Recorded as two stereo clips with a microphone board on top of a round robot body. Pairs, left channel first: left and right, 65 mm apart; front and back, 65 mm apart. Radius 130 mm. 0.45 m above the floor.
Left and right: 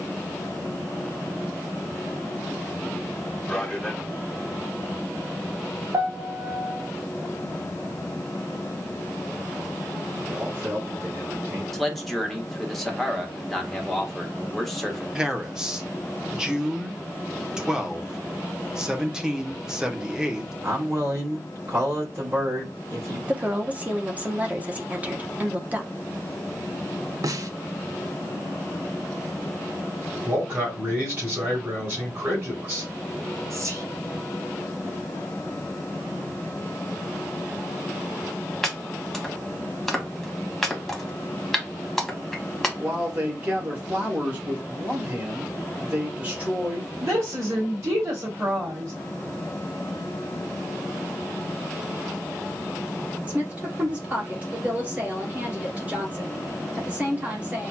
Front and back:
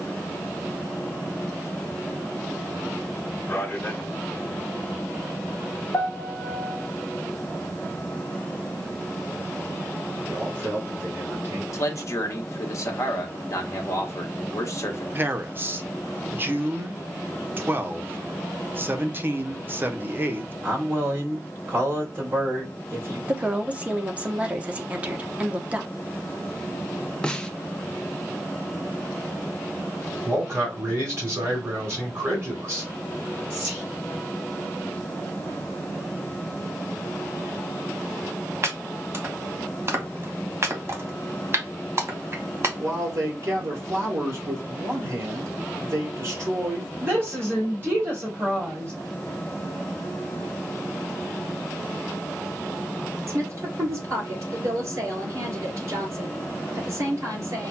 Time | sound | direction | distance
3.5 | a man speaking | 15° left | 1.6 m
5.9 | a piano | 55° right | 0.9 m
10.2 | a man speaking | 135° right | 1.4 m
11.7 | a man speaking | 5° left | 1.2 m
15.2 | a man speaking | 160° right | 0.8 m
20.6 | a man speaking | 130° right | 2 m
23.3 | a woman speaking | 130° right | 0.9 m
27.2 | a snare drum | 75° right | 0.6 m
30.2 | a man speaking | 140° right | 3 m
33.5 | whispering | 120° right | 2 m
38.6 | chopping | 175° left | 1.1 m
42.8 | a man speaking | 145° right | 3 m
47.0 | a woman speaking | 130° right | 1.9 m
53.3 | a woman speaking | 150° right | 2.5 m